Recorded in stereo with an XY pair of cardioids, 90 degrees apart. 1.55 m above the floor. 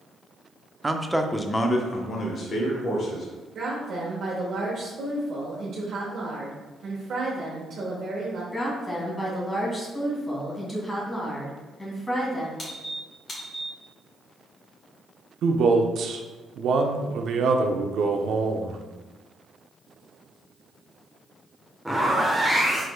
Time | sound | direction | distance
0.8 | a man speaking | 20° right | 0.5 m
3.5 | a woman speaking | 60° right | 1.2 m
8.5 | a woman speaking | 20° left | 1.9 m
12.6 | a squeak | 50° left | 2.0 m
15.4 | a man speaking | 70° right | 0.6 m
21.9 | a zipper | straight ahead | 1.1 m